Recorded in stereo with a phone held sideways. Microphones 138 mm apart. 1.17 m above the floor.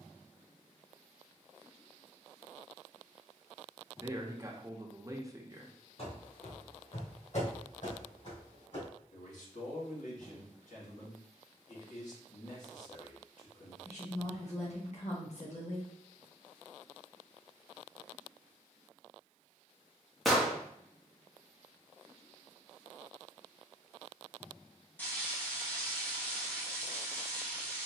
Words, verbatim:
There, he got hold of the lay figure. To restore religion, gentlemen, it is necessary to convince. You should not have let him come, said Lily.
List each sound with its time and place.
4.0 s a man speaking: 25° right (ahead or behind), 0.9 m
6.0 s running footsteps: 50° left (ahead or behind), 1.8 m; by 8.9 s 60° left (ahead or behind), 2.5 m
9.1 s a man speaking: 60° left (ahead or behind), 1.9 m
13.8 s a woman speaking: 55° left (ahead or behind), 0.9 m
20.2 s an explosion: centre (ahead or behind), 1.0 m
25.0 s frying: 15° left (ahead or behind), 1.5 m